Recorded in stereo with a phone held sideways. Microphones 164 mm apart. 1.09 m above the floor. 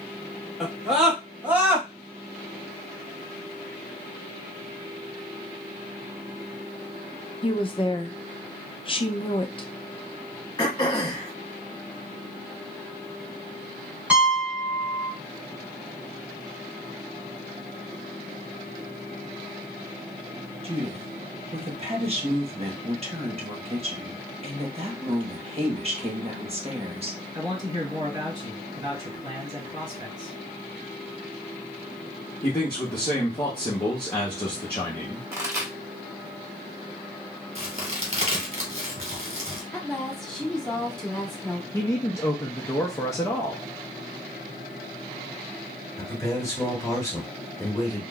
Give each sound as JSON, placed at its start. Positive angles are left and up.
{"t": 0.6, "sound": "a scream", "side_deg": 0, "distance_m": 1.6}
{"t": 7.4, "sound": "a woman speaking", "side_deg": 30, "distance_m": 0.6}
{"t": 10.6, "sound": "throat clearing", "side_deg": 30, "distance_m": 1.8}
{"t": 14.1, "sound": "a piano", "side_deg": -10, "distance_m": 1.4}
{"t": 20.6, "sound": "a woman speaking", "side_deg": -35, "distance_m": 1.1}
{"t": 27.3, "sound": "a man speaking", "side_deg": -25, "distance_m": 2.0}
{"t": 32.4, "sound": "a man speaking", "side_deg": 25, "distance_m": 0.9}
{"t": 35.3, "sound": "a pop", "side_deg": -15, "distance_m": 1.2}
{"t": 37.5, "sound": "a crack", "side_deg": -40, "distance_m": 1.3}
{"t": 39.7, "sound": "a woman speaking", "side_deg": 5, "distance_m": 1.6}
{"t": 41.7, "sound": "a man speaking", "side_deg": 20, "distance_m": 0.7}
{"t": 46.0, "sound": "a man speaking", "side_deg": 20, "distance_m": 1.9}